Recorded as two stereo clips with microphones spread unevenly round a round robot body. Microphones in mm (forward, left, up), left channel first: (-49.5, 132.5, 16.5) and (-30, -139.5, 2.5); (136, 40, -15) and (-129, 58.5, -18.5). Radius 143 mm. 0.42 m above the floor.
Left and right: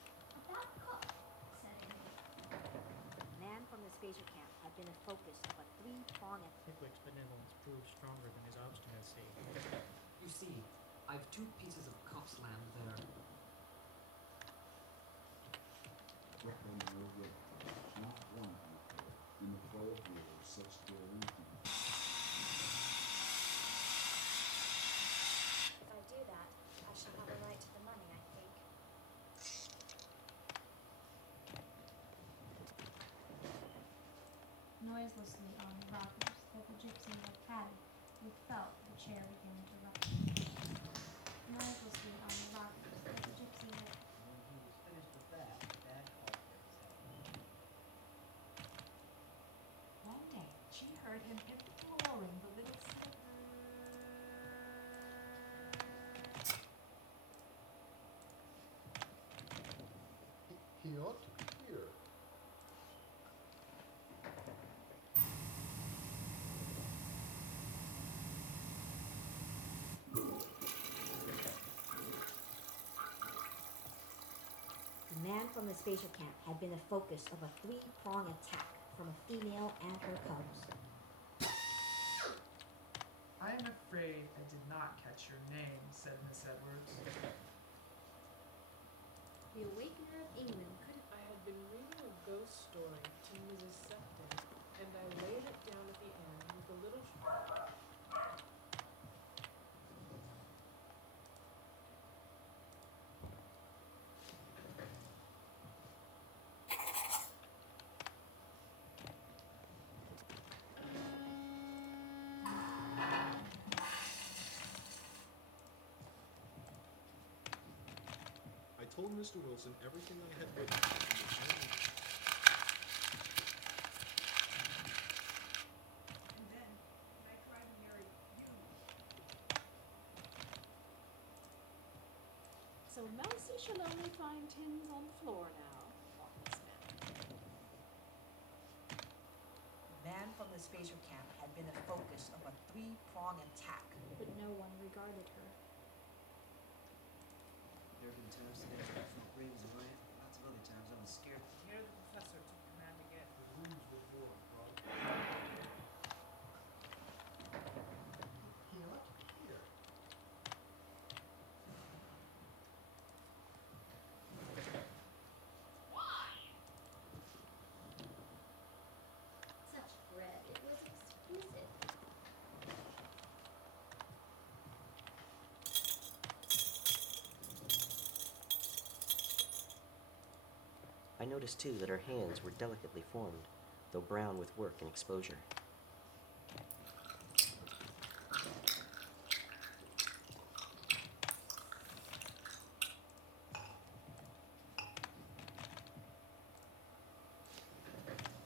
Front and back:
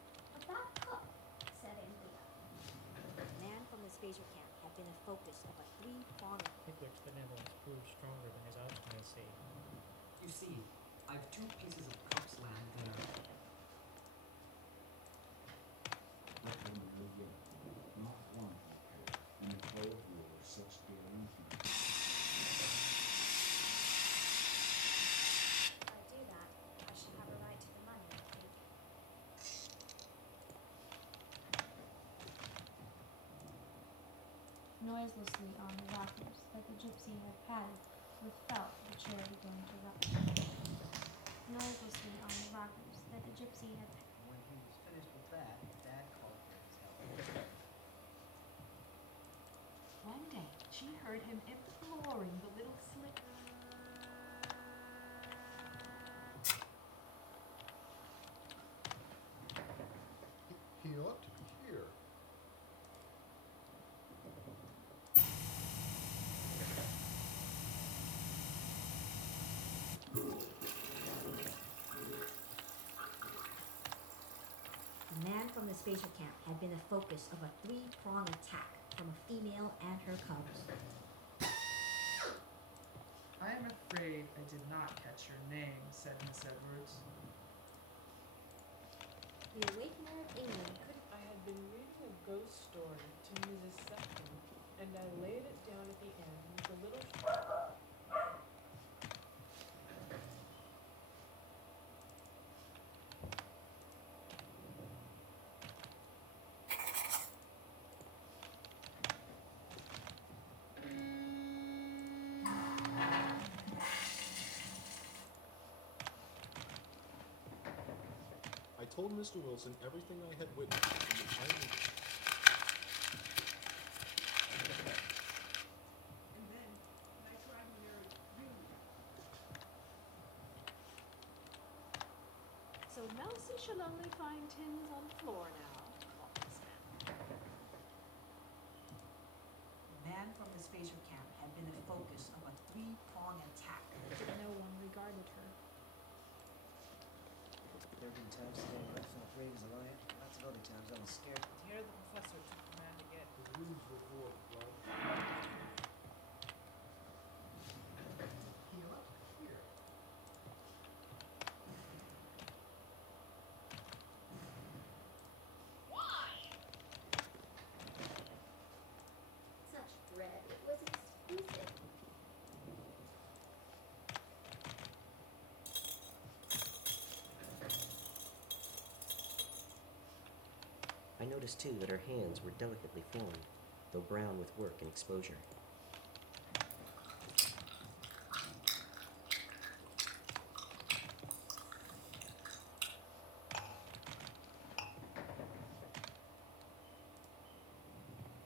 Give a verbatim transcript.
A bad cop, said Andy. A man from his phaser camp had been a focus of a three-pronged... Pickwick's benevolence proved stronger than his obstinacy. You see, I've two pieces of copse land there. Not one in the twelve years such derangement. If I do that, I shall have a right to the money, I think. Noiselessly on the rockers that the gypsy had padded with felt the chair began to rock. Noiselessly on the rockers that the gypsy had... When he was finished with that, Dad called for himself. One day, she heard him imploring the little slipper. He, he ought to be here. The man from the spacer camp had been the focus of a three-pronged attack from a female and her cubs. I am afraid I did not catch your name, said Miss Edwards. The Awakener of England could have... I had been reading a ghost story to Missus Sefton, and I laid it down at the end with a little... I told Mister Wilson everything I had witnessed in the tiny... And then, when I tried to marry you... So Melcy shall only find tins on the floor now. The man from the spacer camp had been the focus of a three-pronged attack. But no one regarded her. There have been times today when I felt brave as a lion. Lots of other times I was scared. Here the professor took command again. The rules were war, right? Here, here. Why? Such bread. It was exquisite. I noticed, too, that her hands were delicately formed, though brown with work and exposure.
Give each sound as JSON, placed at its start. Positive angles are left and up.
{"t": 0.3, "sound": "a woman speaking", "azimuth_deg": 70, "distance_m": 2.5}
{"t": 3.3, "sound": "a woman speaking", "azimuth_deg": 10, "distance_m": 0.7}
{"t": 6.7, "sound": "a man speaking", "azimuth_deg": 125, "distance_m": 1.1}
{"t": 10.2, "sound": "a man speaking", "azimuth_deg": -160, "distance_m": 3.5}
{"t": 16.4, "sound": "a man speaking", "azimuth_deg": 155, "distance_m": 7.0}
{"t": 21.6, "sound": "sawing", "azimuth_deg": 55, "distance_m": 0.9}
{"t": 25.8, "sound": "a woman speaking", "azimuth_deg": -140, "distance_m": 1.8}
{"t": 29.4, "sound": "a squeak", "azimuth_deg": -175, "distance_m": 0.8}
{"t": 34.8, "sound": "a woman speaking", "azimuth_deg": 65, "distance_m": 3.0}
{"t": 40.0, "sound": "running footsteps", "azimuth_deg": 115, "distance_m": 0.6}
{"t": 41.5, "sound": "a woman speaking", "azimuth_deg": 85, "distance_m": 4.0}
{"t": 44.1, "sound": "a man speaking", "azimuth_deg": 35, "distance_m": 2.0}
{"t": 50.0, "sound": "a woman speaking", "azimuth_deg": 80, "distance_m": 3.0}
{"t": 53.2, "sound": "a flute", "azimuth_deg": 135, "distance_m": 4.0}
{"t": 56.4, "sound": "a thud", "azimuth_deg": -10, "distance_m": 1.1}
{"t": 60.5, "sound": "a man speaking", "azimuth_deg": -25, "distance_m": 1.3}
{"t": 65.1, "sound": "a hiss", "azimuth_deg": -5, "distance_m": 1.4}
{"t": 70.1, "sound": "a toilet flushing", "azimuth_deg": -140, "distance_m": 2.5}
{"t": 75.1, "sound": "a woman speaking", "azimuth_deg": 160, "distance_m": 1.1}
{"t": 81.4, "sound": "a drill", "azimuth_deg": 165, "distance_m": 7.0}
{"t": 83.4, "sound": "a woman speaking", "azimuth_deg": 125, "distance_m": 2.5}
{"t": 89.5, "sound": "a woman speaking", "azimuth_deg": 120, "distance_m": 1.1}
{"t": 91.1, "sound": "a woman speaking", "azimuth_deg": -135, "distance_m": 1.8}
{"t": 97.2, "sound": "a shout", "azimuth_deg": 80, "distance_m": 2.0}
{"t": 103.2, "sound": "knocking", "azimuth_deg": 50, "distance_m": 1.2}
{"t": 106.7, "sound": "writing", "azimuth_deg": 155, "distance_m": 0.9}
{"t": 110.8, "sound": "a violin", "azimuth_deg": 125, "distance_m": 2.5}
{"t": 112.4, "sound": "a running tap", "azimuth_deg": 50, "distance_m": 2.5}
{"t": 118.8, "sound": "a man speaking", "azimuth_deg": 65, "distance_m": 1.1}
{"t": 120.7, "sound": "crumpling", "azimuth_deg": -45, "distance_m": 0.6}
{"t": 126.3, "sound": "a woman speaking", "azimuth_deg": 100, "distance_m": 6.5}
{"t": 132.9, "sound": "a woman speaking", "azimuth_deg": -90, "distance_m": 1.1}
{"t": 139.9, "sound": "a woman speaking", "azimuth_deg": -175, "distance_m": 2.5}
{"t": 144.2, "sound": "a woman speaking", "azimuth_deg": 155, "distance_m": 1.4}
{"t": 148.0, "sound": "a man speaking", "azimuth_deg": 65, "distance_m": 2.0}
{"t": 151.5, "sound": "a man speaking", "azimuth_deg": 50, "distance_m": 1.8}
{"t": 153.4, "sound": "a man speaking", "azimuth_deg": 85, "distance_m": 5.0}
{"t": 154.8, "sound": "a whoosh", "azimuth_deg": 175, "distance_m": 6.0}
{"t": 158.4, "sound": "a man speaking", "azimuth_deg": -155, "distance_m": 5.0}
{"t": 161.7, "sound": "an explosion", "azimuth_deg": 125, "distance_m": 4.0}
{"t": 165.9, "sound": "a shout", "azimuth_deg": 65, "distance_m": 2.0}
{"t": 169.7, "sound": "a woman speaking", "azimuth_deg": 150, "distance_m": 7.5}
{"t": 175.7, "sound": "a clink", "azimuth_deg": -105, "distance_m": 0.7}
{"t": 181.2, "sound": "a man speaking", "azimuth_deg": -175, "distance_m": 0.8}
{"t": 186.7, "sound": "chewing", "azimuth_deg": -150, "distance_m": 3.5}
{"t": 193.5, "sound": "a clink", "azimuth_deg": 60, "distance_m": 1.8}